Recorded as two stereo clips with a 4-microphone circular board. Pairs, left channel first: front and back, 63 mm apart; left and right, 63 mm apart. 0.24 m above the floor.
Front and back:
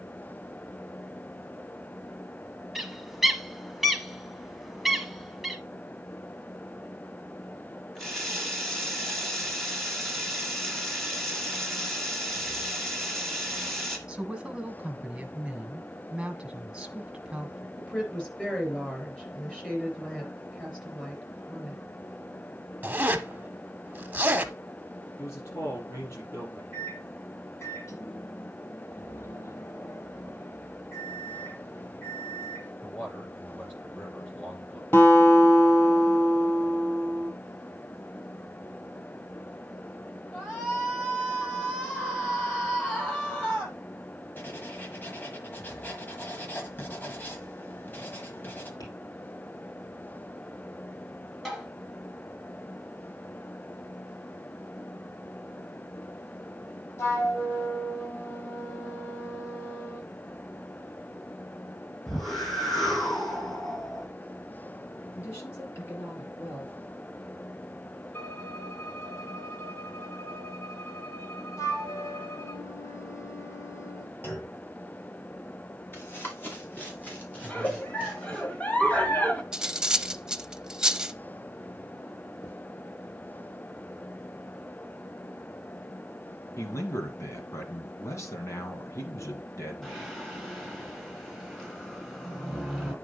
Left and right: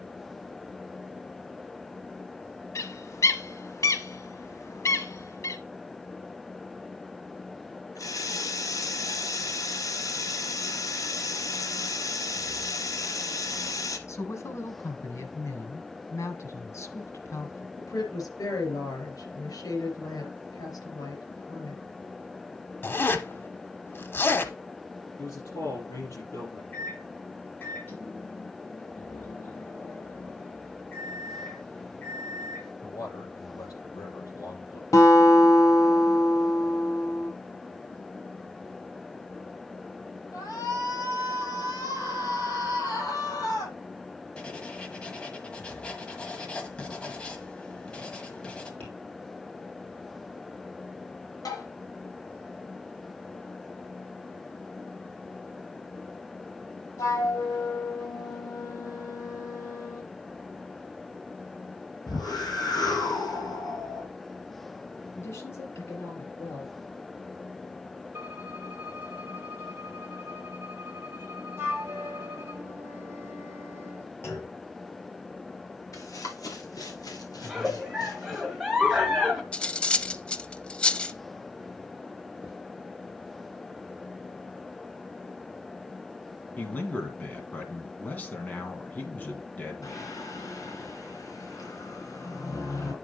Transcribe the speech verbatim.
So with a little company of men, mounted on swift falcon. For it was very large, and a shaded lamp cast a light upon it. It was a tall, rangy building. The water in the western river is long ago. Conditions of economic wealth. He lingered a bit, but in less than an hour he was a dead man.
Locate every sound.
2.8 s a bird: 95° left, 0.9 m
8.0 s a running tap: 80° left, 1.7 m
14.1 s a woman speaking: 105° left, 1.7 m
17.8 s a woman speaking: 70° left, 4 m
22.8 s a zipper: 125° left, 0.9 m
25.2 s a man speaking: 45° left, 5.5 m
26.7 s a microwave: 35° left, 1.8 m
32.8 s a man speaking: 65° left, 7.5 m
34.9 s a guitar: 55° left, 2 m
40.3 s a shout: 65° left, 6 m
44.4 s writing: 30° left, 1.5 m
48.8 s tapping: 25° left, 3 m
51.5 s tapping: 85° left, 3 m
57.0 s a flute: 55° left, 7.5 m
62.1 s a whoosh: 85° left, 4 m
65.2 s a woman speaking: 45° left, 5.5 m
68.1 s a violin: 40° right, 2.0 m
71.6 s a flute: 35° right, 2.5 m
74.2 s a clunk: 50° left, 2.5 m
75.9 s running footsteps: 55° left, 3 m; by 78.4 s 75° left, 4 m
77.4 s a giggle: 10° right, 1.6 m
79.5 s cutlery clinking: 125° left, 0.5 m
82.4 s a zipper: 20° right, 2.5 m
86.6 s a man speaking: 30° left, 2 m
89.8 s singing: 80° left, 3 m